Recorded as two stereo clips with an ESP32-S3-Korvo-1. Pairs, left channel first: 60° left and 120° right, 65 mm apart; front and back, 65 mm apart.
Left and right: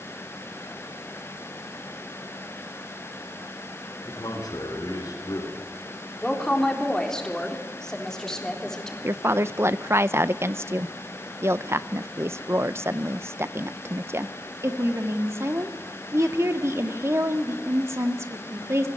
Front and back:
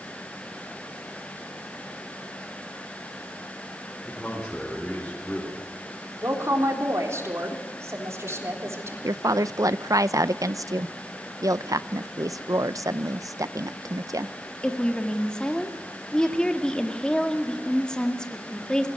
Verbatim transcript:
The contrary is true. We'll call my boy, Steward, said Mister Smith as he turned. Your father's blood cries out against you, the old captain of police roared suddenly, stepping up to Mitya. If we remain silent, we appear to be inhaling the incense with complacent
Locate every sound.
4.0 s a man speaking: 75° left, 4 m
6.2 s a woman speaking: 140° left, 3.5 m
9.0 s a woman speaking: 165° right, 0.6 m
14.6 s a woman speaking: 75° right, 1.8 m